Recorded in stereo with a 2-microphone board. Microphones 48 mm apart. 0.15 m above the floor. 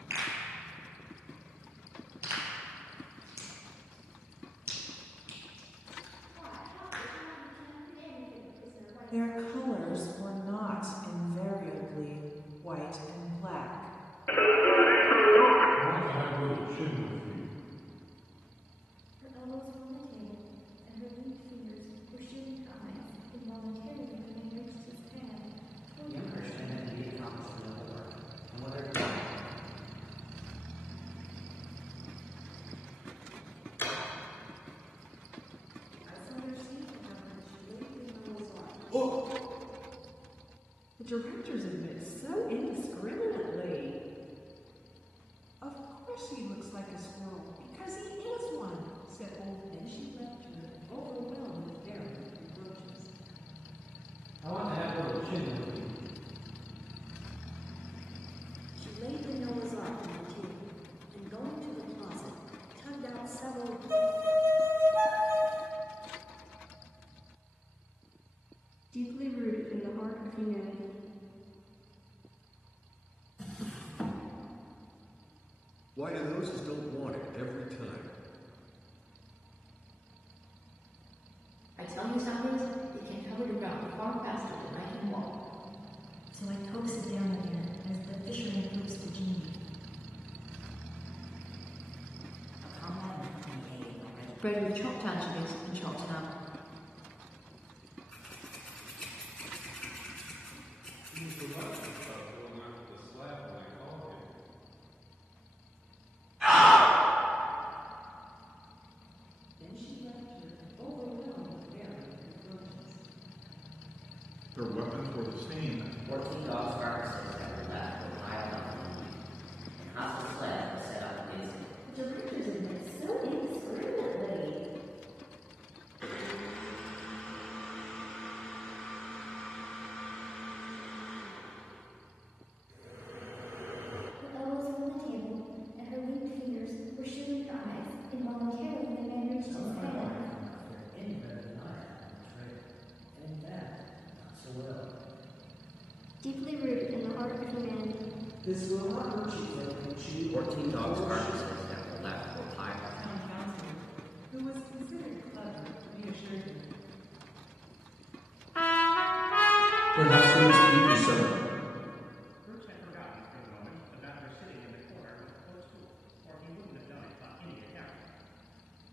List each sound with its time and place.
0.1 s a pop: 70° right (ahead or behind), 2.5 m
6.3 s a woman speaking: 65° right (ahead or behind), 3.5 m
9.1 s a woman speaking: 20° left (ahead or behind), 1.1 m
14.3 s singing: 45° left (ahead or behind), 1.1 m
15.8 s a man speaking: 70° right (ahead or behind), 3.5 m
19.2 s a woman speaking: 55° right (ahead or behind), 2 m
26.1 s a man speaking: 60° right (ahead or behind), 3 m
28.9 s a door slam: 50° left (ahead or behind), 1.7 m
35.9 s a woman speaking: 50° right (ahead or behind), 2.5 m
37.4 s a woman speaking: 15° right (ahead or behind), 2 m
38.9 s a shout: 35° right (ahead or behind), 3 m
41.0 s a woman speaking: 20° left (ahead or behind), 1.1 m
45.6 s a woman speaking: centre (ahead or behind), 1.1 m
49.7 s a woman speaking: 15° left (ahead or behind), 1.4 m
54.4 s a man speaking: 50° right (ahead or behind), 2.5 m
58.8 s a woman speaking: 5° left (ahead or behind), 1.8 m
63.9 s a violin: 65° right (ahead or behind), 1.0 m
68.9 s a woman speaking: 5° right (ahead or behind), 1.4 m
73.4 s a drawer: 15° left (ahead or behind), 1.1 m
76.0 s a man speaking: 10° left (ahead or behind), 1.1 m
81.8 s a woman speaking: 60° right (ahead or behind), 1.9 m
86.3 s a woman speaking: 20° left (ahead or behind), 1.8 m
92.6 s a man speaking: 20° right (ahead or behind), 1.5 m
94.4 s a woman speaking: 30° left (ahead or behind), 1.3 m
98.1 s scissors: 10° left (ahead or behind), 1.8 m
101.1 s a man speaking: 40° right (ahead or behind), 2.5 m
106.4 s a scream: 15° right (ahead or behind), 1.6 m
109.6 s a woman speaking: 15° right (ahead or behind), 2.5 m
114.5 s a man speaking: 25° right (ahead or behind), 1.6 m
116.1 s a man speaking: 50° right (ahead or behind), 2.5 m
121.9 s a woman speaking: 40° right (ahead or behind), 2 m
126.0 s a blender: 15° left (ahead or behind), 0.9 m
132.7 s breathing: 60° right (ahead or behind), 0.8 m
134.2 s a woman speaking: 55° right (ahead or behind), 3 m
139.5 s a man speaking: 35° right (ahead or behind), 3 m
146.2 s a woman speaking: 15° right (ahead or behind), 1.0 m
148.4 s a woman speaking: 50° right (ahead or behind), 3 m
150.3 s a man speaking: 15° left (ahead or behind), 1.4 m
152.8 s a woman speaking: 45° right (ahead or behind), 2.5 m
158.6 s a trumpet: 35° left (ahead or behind), 0.7 m
159.9 s a man speaking: 20° left (ahead or behind), 2 m
162.5 s a man speaking: 35° left (ahead or behind), 1.8 m